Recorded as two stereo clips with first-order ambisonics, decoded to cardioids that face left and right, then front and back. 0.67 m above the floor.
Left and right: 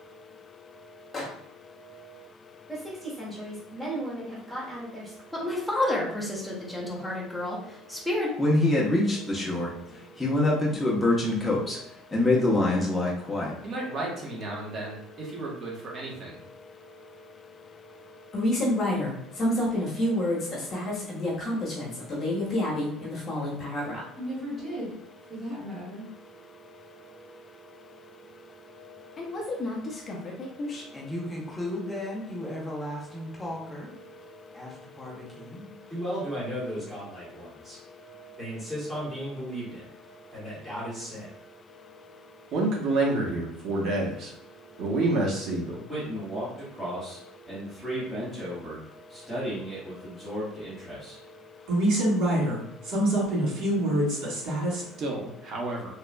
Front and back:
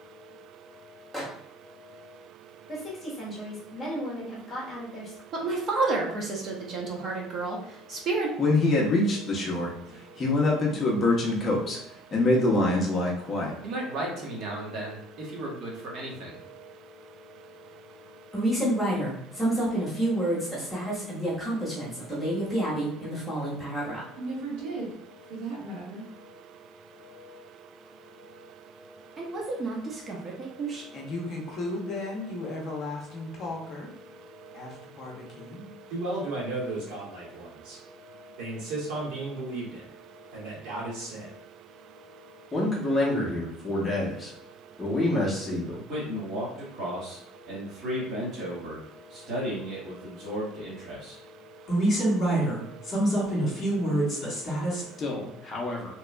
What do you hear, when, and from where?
1.1 s a microwave: 105° left, 0.7 m
2.7 s a woman speaking: 20° right, 1.0 m
5.3 s a woman speaking: 175° right, 0.7 m
8.4 s a man speaking: 10° left, 0.6 m
13.6 s a man speaking: 140° right, 0.9 m
18.3 s a woman speaking: 80° left, 1.1 m
24.2 s a woman speaking: 160° right, 1.4 m
29.2 s a woman speaking: 135° left, 0.5 m
30.9 s a woman speaking: 5° left, 0.7 m
35.9 s a man speaking: 170° right, 1.7 m
42.5 s a man speaking: 75° right, 0.9 m
45.9 s a man speaking: straight behind, 1.2 m
51.7 s a woman speaking: 65° right, 2.0 m
55.0 s a man speaking: 55° right, 0.6 m